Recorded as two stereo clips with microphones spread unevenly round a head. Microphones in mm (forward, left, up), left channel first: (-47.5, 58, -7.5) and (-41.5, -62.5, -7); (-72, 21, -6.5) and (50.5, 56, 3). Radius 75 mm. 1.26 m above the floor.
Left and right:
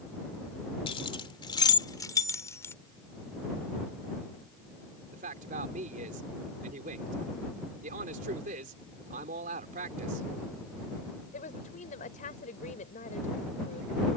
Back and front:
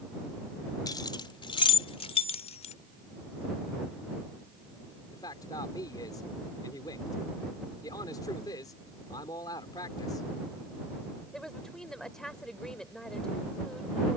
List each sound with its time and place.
0.9 s keys jangling: 135° left; by 2.8 s 165° left
5.1 s a man speaking: 95° right
11.3 s a woman speaking: 110° left